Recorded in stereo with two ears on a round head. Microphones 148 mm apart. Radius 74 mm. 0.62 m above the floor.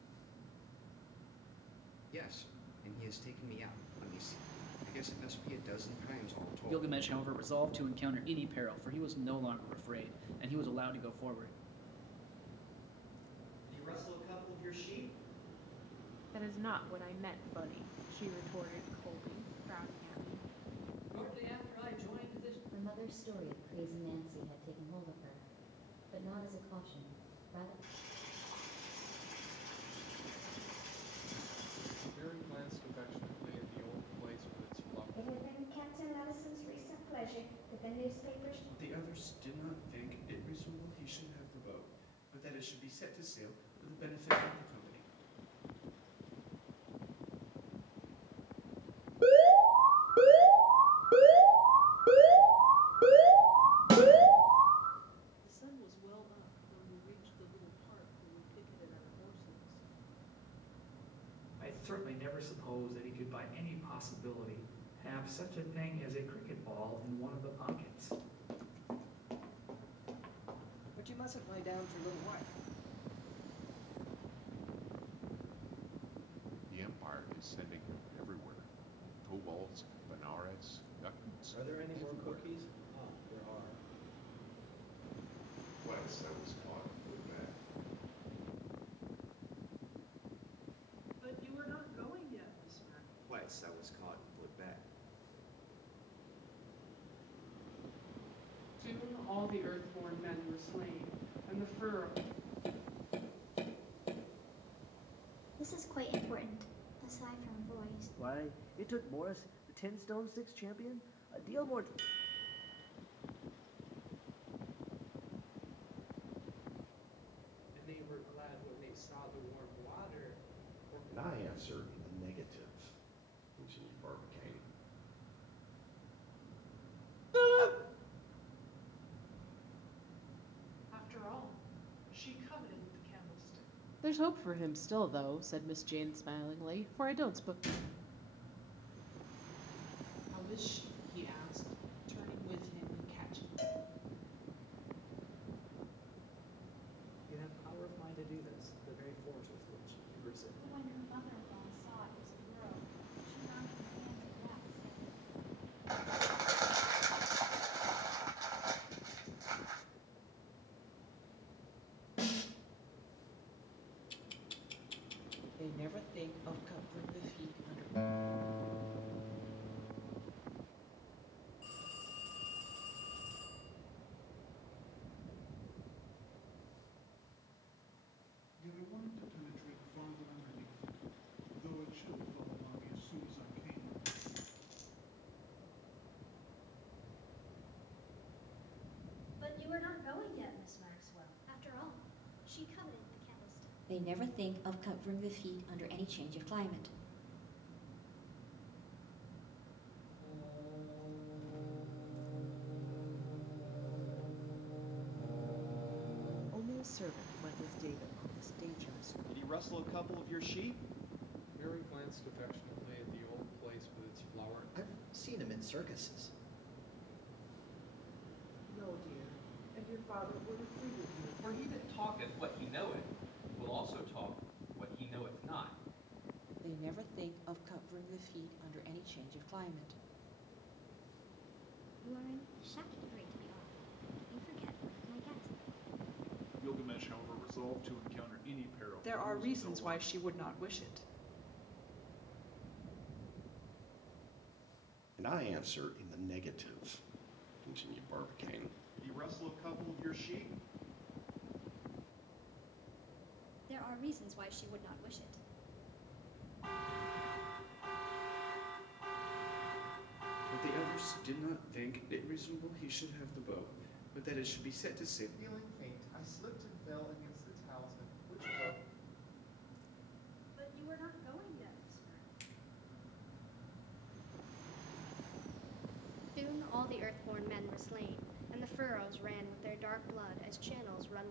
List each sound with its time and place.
2.1 s a man speaking: 65° left (ahead or behind), 1.7 m
6.7 s a man speaking: 40° right (ahead or behind), 0.8 m
13.6 s a man speaking: 40° left (ahead or behind), 8 m
16.3 s a woman speaking: 15° right (ahead or behind), 0.6 m
21.1 s a man speaking: 40° left (ahead or behind), 9 m
22.7 s a woman speaking: 25° right (ahead or behind), 2 m
27.8 s boiling: 50° left (ahead or behind), 8 m
32.1 s a man speaking: 5° left (ahead or behind), 2.5 m
35.1 s a woman speaking: 40° left (ahead or behind), 2.5 m
38.7 s a man speaking: 60° left (ahead or behind), 4 m
44.3 s a door slam: 25° left (ahead or behind), 2 m
49.2 s an alarm: 35° right (ahead or behind), 1.3 m
53.9 s a snare drum: 30° right (ahead or behind), 2.5 m
55.4 s a woman speaking: 45° left (ahead or behind), 1.8 m
61.6 s a man speaking: 10° left (ahead or behind), 6.5 m
67.7 s running footsteps: 15° right (ahead or behind), 0.6 m; by 70.9 s centre (ahead or behind), 5 m
71.0 s a man speaking: 40° left (ahead or behind), 0.9 m
76.7 s a man speaking: 30° right (ahead or behind), 0.6 m
81.5 s a man speaking: 50° right (ahead or behind), 2 m
85.8 s a man speaking: 40° left (ahead or behind), 7.5 m
91.2 s a woman speaking: 5° left (ahead or behind), 6.5 m
93.3 s a man speaking: 60° right (ahead or behind), 1.9 m
98.8 s a woman speaking: 15° left (ahead or behind), 4.5 m
102.2 s tapping: 40° left (ahead or behind), 3.5 m
105.6 s a woman speaking: 20° left (ahead or behind), 1.7 m
108.2 s a man speaking: 15° left (ahead or behind), 0.7 m
112.0 s a chime: 55° right (ahead or behind), 0.7 m
117.8 s a woman speaking: 60° left (ahead or behind), 2.5 m
121.1 s a man speaking: 20° right (ahead or behind), 1.7 m
127.3 s a shout: 35° right (ahead or behind), 1.4 m
130.9 s a woman speaking: 5° left (ahead or behind), 5.5 m
134.0 s a woman speaking: 20° right (ahead or behind), 0.5 m
137.6 s a door slam: 60° left (ahead or behind), 3.5 m
140.3 s a woman speaking: 30° right (ahead or behind), 5 m
143.6 s a cowbell: 75° left (ahead or behind), 3.5 m
147.3 s a man speaking: 20° left (ahead or behind), 2 m
150.6 s a woman speaking: 50° right (ahead or behind), 3.5 m
155.9 s crushing: 25° right (ahead or behind), 0.9 m
162.2 s a snare drum: 45° left (ahead or behind), 1.6 m
164.1 s ticking: 35° left (ahead or behind), 0.8 m
165.6 s a woman speaking: 10° left (ahead or behind), 2 m
167.9 s a guitar: 30° left (ahead or behind), 1.0 m
171.6 s a phone ringing: 50° left (ahead or behind), 4 m
178.6 s a man speaking: 65° left (ahead or behind), 4.5 m
184.1 s a dropped coin: 45° left (ahead or behind), 1.8 m
189.4 s a woman speaking: 30° left (ahead or behind), 5.5 m
191.5 s a woman speaking: 60° left (ahead or behind), 2 m
193.9 s a woman speaking: 45° right (ahead or behind), 1.2 m
200.1 s singing: 45° left (ahead or behind), 6 m
206.5 s a woman speaking: 20° right (ahead or behind), 0.6 m
209.3 s a man speaking: 35° left (ahead or behind), 0.9 m
211.6 s a man speaking: 55° left (ahead or behind), 1.5 m
214.8 s a man speaking: 45° right (ahead or behind), 1.6 m
218.7 s a woman speaking: 5° right (ahead or behind), 2 m
221.4 s a man speaking: 10° left (ahead or behind), 5 m
226.6 s a woman speaking: 25° right (ahead or behind), 0.9 m
232.0 s a woman speaking: centre (ahead or behind), 0.9 m
236.6 s a man speaking: 5° left (ahead or behind), 1.2 m
239.0 s a woman speaking: 10° left (ahead or behind), 1.2 m
245.2 s a man speaking: 45° right (ahead or behind), 1.0 m
248.9 s a man speaking: 5° left (ahead or behind), 5 m
253.7 s a woman speaking: 40° right (ahead or behind), 1.2 m
256.6 s a buzzer: 5° left (ahead or behind), 6 m
260.5 s a man speaking: 65° left (ahead or behind), 1.8 m
265.4 s a man speaking: 30° left (ahead or behind), 4 m
268.4 s a cat meowing: 5° left (ahead or behind), 3 m
270.6 s a woman speaking: 20° right (ahead or behind), 5 m
272.4 s a finger snap: 50° left (ahead or behind), 2 m
276.4 s a woman speaking: 55° right (ahead or behind), 0.9 m